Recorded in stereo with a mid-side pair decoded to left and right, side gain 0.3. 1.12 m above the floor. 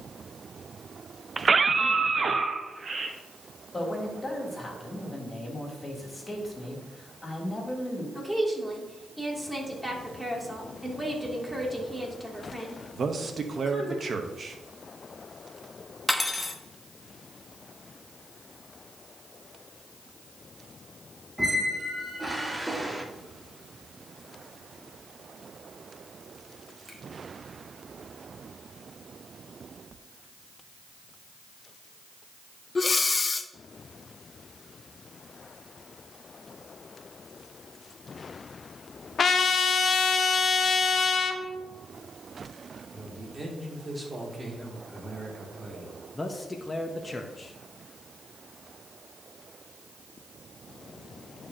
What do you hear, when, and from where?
1.4 s a scream: 45° right, 0.6 m; by 3.1 s 50° right, 1.5 m
3.7 s a man speaking: 35° left, 3 m
8.1 s a woman speaking: 5° right, 3 m
12.9 s a man speaking: 60° right, 1.2 m
16.1 s cutlery clinking: 20° left, 0.9 m
21.4 s a squeak: 15° right, 1.3 m
26.9 s a finger snap: 15° right, 3 m
32.8 s breathing: 40° left, 0.7 m
39.2 s a trumpet: 65° left, 0.9 m
42.9 s a man speaking: 30° right, 3 m
46.1 s a man speaking: 30° left, 1.0 m